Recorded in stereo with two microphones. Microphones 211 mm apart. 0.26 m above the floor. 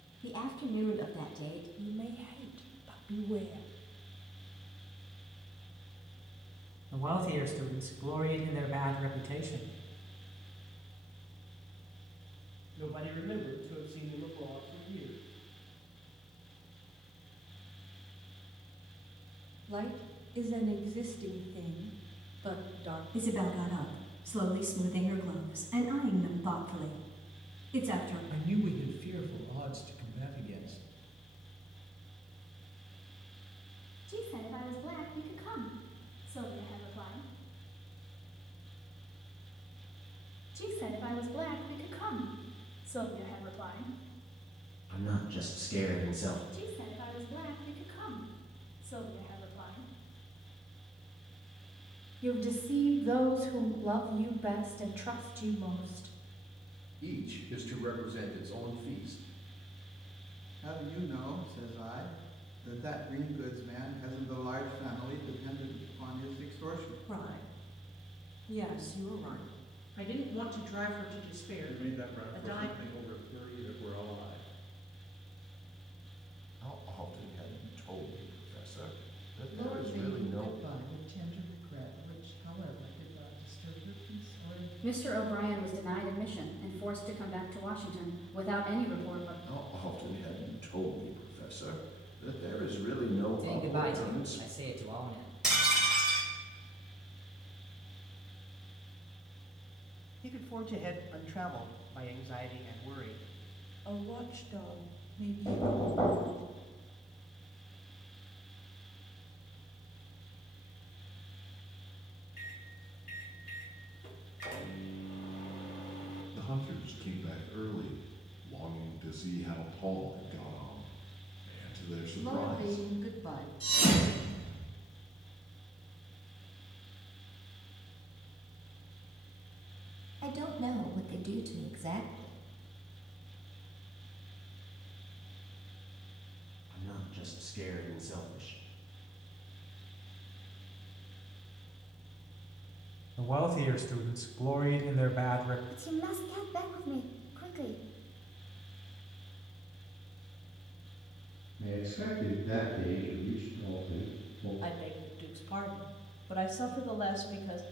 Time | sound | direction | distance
0.2 | a woman speaking | 20° left (ahead or behind) | 1.3 m
1.8 | a woman speaking | 5° right (ahead or behind) | 0.9 m
6.9 | a man speaking | 10° right (ahead or behind) | 1.7 m
12.8 | a man speaking | 25° right (ahead or behind) | 1.4 m
19.7 | a woman speaking | 25° right (ahead or behind) | 1.1 m
23.1 | a woman speaking | 10° right (ahead or behind) | 2 m
28.3 | a man speaking | 45° right (ahead or behind) | 1.5 m
34.1 | a woman speaking | 15° left (ahead or behind) | 1.9 m
40.5 | a woman speaking | 15° left (ahead or behind) | 1.5 m
44.9 | a man speaking | 45° left (ahead or behind) | 1.9 m
46.5 | a woman speaking | 40° left (ahead or behind) | 1.8 m
52.2 | a woman speaking | 10° right (ahead or behind) | 2.0 m
57.0 | a man speaking | 25° right (ahead or behind) | 1.7 m
60.6 | a man speaking | 15° right (ahead or behind) | 3 m
67.1 | a woman speaking | 25° left (ahead or behind) | 1.7 m
70.0 | a woman speaking | 60° left (ahead or behind) | 3 m
71.7 | a man speaking | 65° left (ahead or behind) | 3.5 m
76.6 | a man speaking | 5° left (ahead or behind) | 1.2 m
79.5 | a woman speaking | 35° right (ahead or behind) | 1.5 m
84.8 | a woman speaking | 10° left (ahead or behind) | 1.4 m
89.5 | a man speaking | 60° left (ahead or behind) | 2.5 m
93.4 | a man speaking | 30° right (ahead or behind) | 1.0 m
95.4 | dishes clattering | 5° right (ahead or behind) | 3 m
100.2 | a man speaking | 5° left (ahead or behind) | 1.1 m
103.8 | a woman speaking | 15° left (ahead or behind) | 1.1 m
105.5 | knocking | 20° left (ahead or behind) | 0.9 m
112.4 | a microwave | 50° left (ahead or behind) | 1.7 m
116.3 | a man speaking | 15° left (ahead or behind) | 3 m
122.2 | a woman speaking | 15° left (ahead or behind) | 1.8 m
123.6 | a thud | 60° left (ahead or behind) | 4 m
130.2 | a woman speaking | 30° right (ahead or behind) | 1.6 m
136.7 | a man speaking | 5° right (ahead or behind) | 1.5 m
143.2 | a man speaking | 15° left (ahead or behind) | 1.0 m
145.7 | a woman speaking | 15° left (ahead or behind) | 1.0 m
151.6 | a man speaking | 55° left (ahead or behind) | 3.5 m
154.6 | a woman speaking | 35° left (ahead or behind) | 1.3 m